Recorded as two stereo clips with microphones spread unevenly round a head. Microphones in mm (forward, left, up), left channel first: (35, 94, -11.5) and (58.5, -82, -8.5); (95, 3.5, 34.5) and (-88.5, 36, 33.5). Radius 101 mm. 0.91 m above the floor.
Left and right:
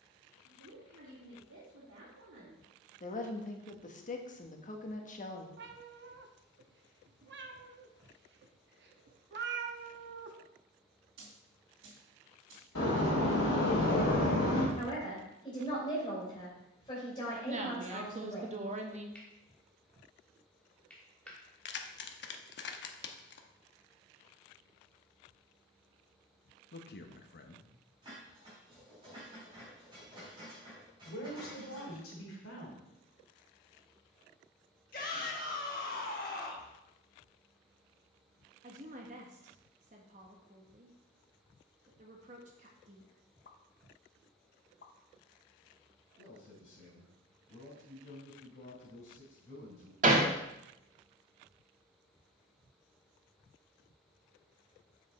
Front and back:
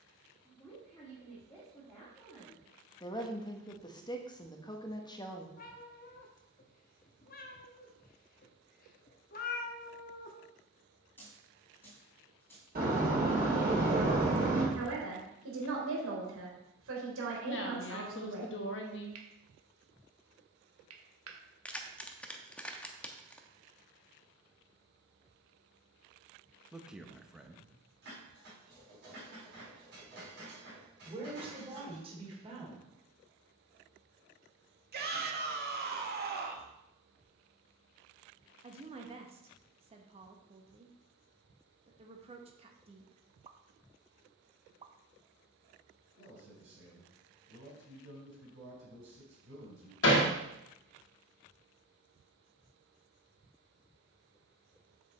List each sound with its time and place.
0.5 s a woman speaking: 95° right, 2.5 m
3.0 s a woman speaking: 55° left, 1.2 m
5.6 s a cat meowing: 60° right, 0.9 m
11.2 s a dropped coin: 90° right, 2.5 m
12.8 s a door slam: 125° left, 3.5 m
14.8 s a man speaking: 170° left, 3 m
17.5 s a woman speaking: 30° right, 1.1 m
19.1 s cutlery clinking: straight behind, 1.2 m
21.6 s keys jangling: 75° left, 0.8 m
26.7 s a man speaking: 85° left, 0.9 m
28.0 s dishes clattering: 155° right, 5 m
31.1 s a woman speaking: 110° left, 2.5 m
34.9 s a shout: 145° left, 1.8 m
38.6 s a woman speaking: 135° right, 1.3 m
43.5 s a pop: 120° left, 0.7 m
46.2 s a man speaking: 155° left, 4 m
50.0 s hammering: 35° right, 1.7 m